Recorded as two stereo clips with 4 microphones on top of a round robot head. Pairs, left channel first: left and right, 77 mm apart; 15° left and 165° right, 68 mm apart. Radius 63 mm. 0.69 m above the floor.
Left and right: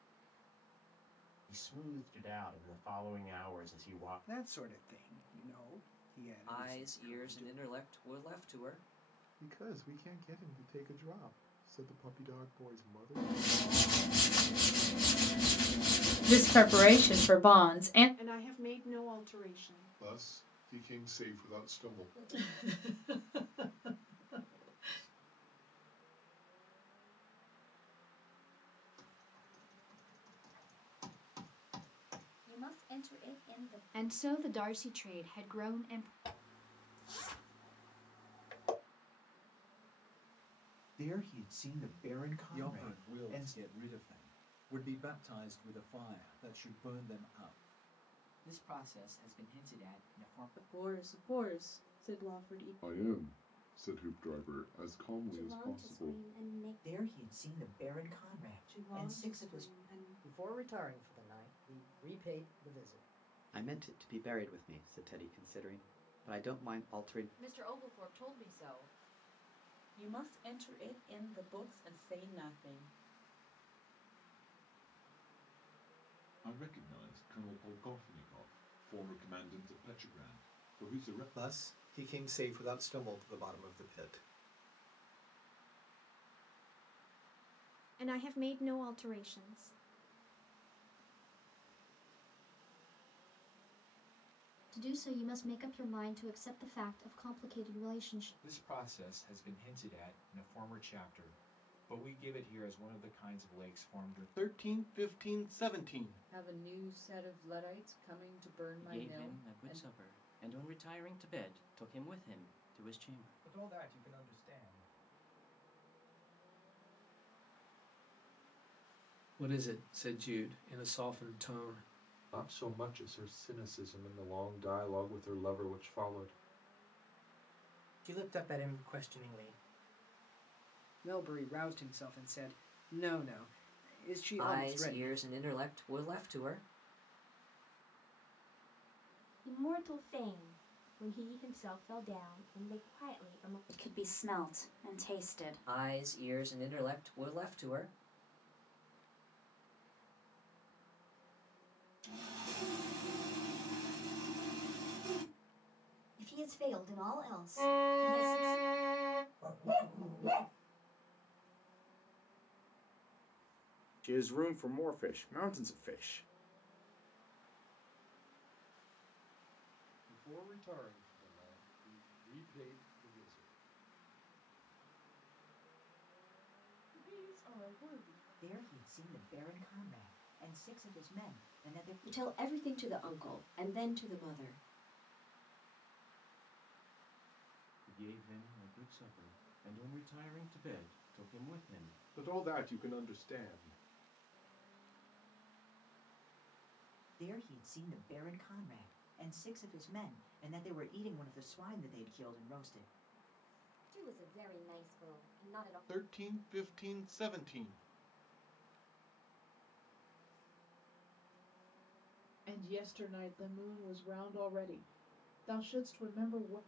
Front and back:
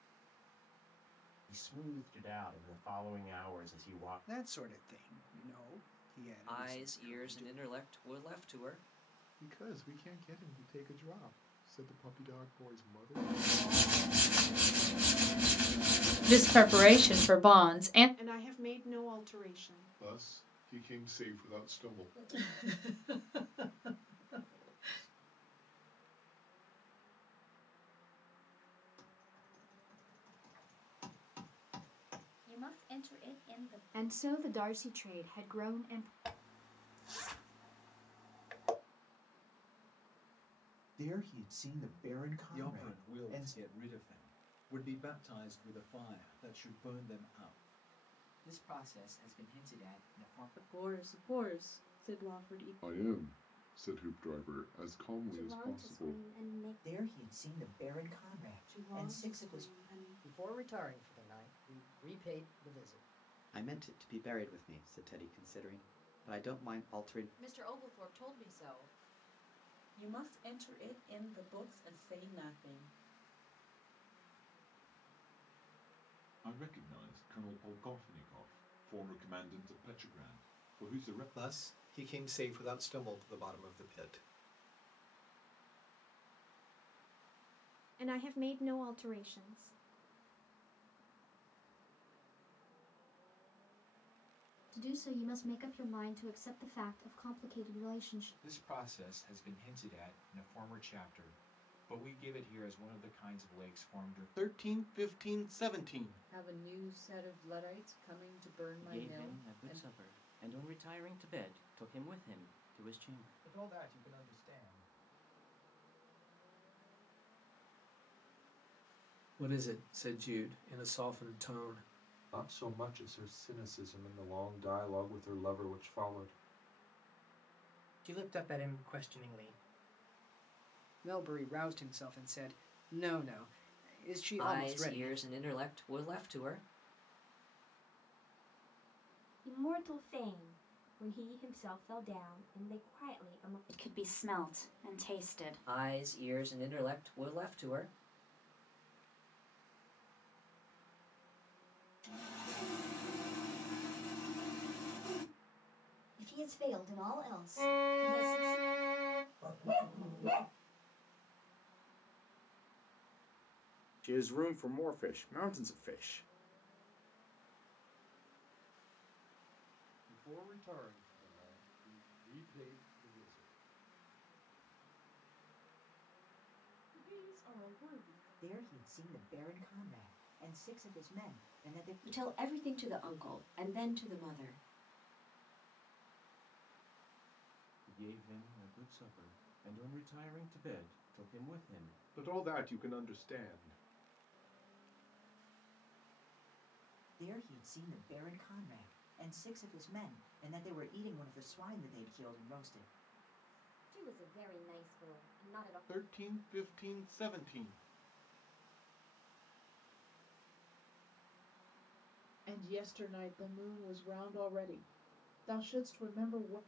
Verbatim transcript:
He smoothed it out in the following hours as he walked. That sort of thing, you know. He had eyes, ears, and intellect were left to her. Because we can't get him to take a drop, said the puppy dog boy's mother. This preparation for bonds and... And I have made no alteration. Thus, he came safe without stumble. You must enter it in the... And so the Darcy trade had grown and... There he had seen the Baron Conrad. The operant will and... to get rid of them would be baptized with a fire that should burn them up. This process has been hinted at in a form... Of course, of course, said Lawford. I am, said Hoopdriver, as calmly as possible. There he had seen the Baron Conrad and six of his... And... Before retiring for the night, we repaid the visit. I meant it to be buried with me, said Teddy, considering, but I don't mind altering... Mister Oglethorpe told me so. You must enter it in the books and say nothing. I recognized Colonel Polkovnikov, former commandant of Petrograd, for whose arrest... Thus, he came safe without stumble to the bottom of the pit. And I have made no alterations. To do so, you must make up your mind to accept the fact of complicated relationships. This process has been hinted at in a former chapter, but we give it here as one of the kinds of lakes formed with... thirteen, fifteen, seventeen. Have a new set of Luddites coming to burn my mill. Gave him a good and... supper, and on retiring to bed, took him with him to his chamber. But all that you can understand. What is it? Said Jude, in a softened tone. Not so much as her cynicism in the long dialogue with her lover which followed. She looked up at him questioningly. Melbury roused himself and said, No, no. Is she almost ready? Eyes, ears, and intellect were left to her. Immortal fame, when he himself fell down and lay quietly among... It could be smelt and tasted. Eyes, ears, and intellect were left to her. If he has failed in all else, he has succeeded. She has room for more fish, mountains of fish. Before retiring for the night, we repaid the visit. These are worthy. There he had seen the Baron Conrad and six of his men, and that they would tell everything to the uncle, and then to the mother. He gave him a good supper, and on retiring to bed, took him with him. But all that you can understand. There he had seen the Baron Conrad and six of his men, and that they were eating one of the swine that they had killed and roasted. She was a very nice girl, and not at all... Thirteen, fifteen, seventeen. And yesternight the moon was round already. Thou shouldst remember what...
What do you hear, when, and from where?
1.5 s a man speaking: 135° right, 1.6 m
4.3 s a man speaking: 95° left, 0.5 m
6.5 s a man speaking: 95° left, 0.7 m
9.4 s a man speaking: 75° right, 0.5 m
13.2 s a whoosh: 130° left, 1.0 m
16.3 s a woman speaking: 120° left, 0.6 m
18.2 s a woman speaking: 120° left, 0.8 m
20.0 s a man speaking: 110° right, 1.1 m
22.1 s a giggle: 145° right, 1.7 m
29.0 s typing on a keyboard: 110° right, 1.2 m
32.5 s a woman speaking: 70° left, 0.9 m
33.9 s a woman speaking: 165° right, 0.7 m
36.2 s a zipper: 115° left, 0.8 m
41.0 s a man speaking: 170° right, 1.0 m
42.5 s a man speaking: 55° right, 0.7 m
48.5 s a man speaking: 50° right, 1.2 m
50.6 s a woman speaking: 65° left, 0.6 m
52.8 s a man speaking: 100° left, 0.5 m
55.3 s a woman speaking: 155° right, 1.5 m
56.8 s a man speaking: 170° right, 1.6 m
58.7 s a woman speaking: 160° left, 1.4 m
60.2 s a man speaking: 85° right, 0.7 m
63.5 s a man speaking: 45° right, 0.5 m
67.4 s a woman speaking: 70° right, 0.8 m
70.0 s a woman speaking: 170° right, 1.6 m
76.4 s a man speaking: 145° left, 0.7 m
81.3 s a man speaking: 80° right, 0.8 m
88.0 s a woman speaking: 160° right, 0.5 m
94.7 s a woman speaking: 10° left, 1.2 m
98.4 s a man speaking: 70° left, 1.0 m
104.4 s a man speaking: 90° left, 0.6 m
106.3 s a woman speaking: 140° right, 1.0 m
108.8 s a man speaking: 160° left, 0.6 m
113.4 s a man speaking: 155° right, 1.9 m
119.4 s a man speaking: 160° right, 0.8 m
122.3 s a man speaking: 165° right, 1.5 m
128.1 s a man speaking: 110° right, 0.8 m
131.0 s a man speaking: 125° left, 0.6 m
134.4 s a man speaking: 75° right, 0.6 m
139.4 s a woman speaking: 75° left, 1.2 m
143.7 s a woman speaking: 65° left, 0.7 m
145.7 s a man speaking: 130° right, 1.1 m
152.0 s sawing: 65° right, 0.8 m
156.2 s a woman speaking: 155° right, 1.9 m
157.6 s a violin: 165° right, 1.4 m
159.4 s a dog barking: 145° right, 0.9 m
164.0 s a man speaking: 45° left, 0.6 m
170.1 s a man speaking: 165° left, 0.9 m
176.9 s a woman speaking: 170° right, 0.9 m
178.4 s a man speaking: 145° right, 1.5 m
182.0 s a woman speaking: 135° left, 1.3 m
187.9 s a man speaking: 145° right, 0.7 m
192.2 s a man speaking: 70° left, 0.6 m
197.2 s a man speaking: 175° right, 1.3 m
203.9 s a woman speaking: 120° right, 1.0 m
205.9 s a man speaking: 10° right, 0.6 m
212.5 s a woman speaking: 150° right, 1.4 m